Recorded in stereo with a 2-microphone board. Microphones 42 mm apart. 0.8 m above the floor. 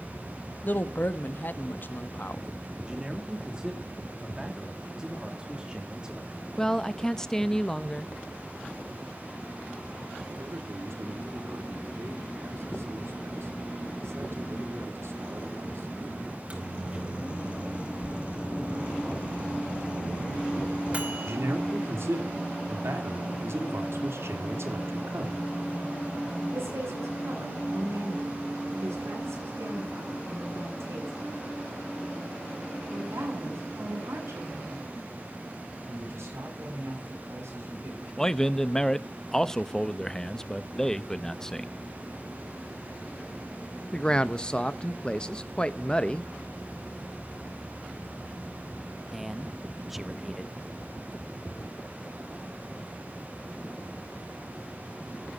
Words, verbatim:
Little Bergman hadn't much lung power. Generically considered a backup to the heart's was genuine selected. Well, I can't stay any longer. Generically considered a backup to the heart's was genuine selected color. This face was color. His dress was dignified and the man's face. In that only heart shape. Oyvind and Marit also folded their hands, but they could not sing. The ground was soft in places, quite muddy. And, she repeated.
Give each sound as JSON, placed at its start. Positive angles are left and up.
{"t": 0.6, "sound": "a woman speaking", "side_deg": 45, "distance_m": 0.9}
{"t": 2.8, "sound": "a man speaking", "side_deg": -15, "distance_m": 1.7}
{"t": 6.6, "sound": "a woman speaking", "side_deg": 15, "distance_m": 0.6}
{"t": 10.4, "sound": "a man speaking", "side_deg": -70, "distance_m": 1.9}
{"t": 16.3, "sound": "a microwave", "side_deg": -25, "distance_m": 2.5}
{"t": 21.2, "sound": "a man speaking", "side_deg": -70, "distance_m": 2.5}
{"t": 26.5, "sound": "a woman speaking", "side_deg": -80, "distance_m": 8.5}
{"t": 32.9, "sound": "a woman speaking", "side_deg": -80, "distance_m": 8.0}
{"t": 35.9, "sound": "a man speaking", "side_deg": -80, "distance_m": 10.0}
{"t": 38.2, "sound": "a man speaking", "side_deg": 10, "distance_m": 0.5}
{"t": 43.9, "sound": "a man speaking", "side_deg": 20, "distance_m": 0.5}
{"t": 49.1, "sound": "a man speaking", "side_deg": -5, "distance_m": 0.7}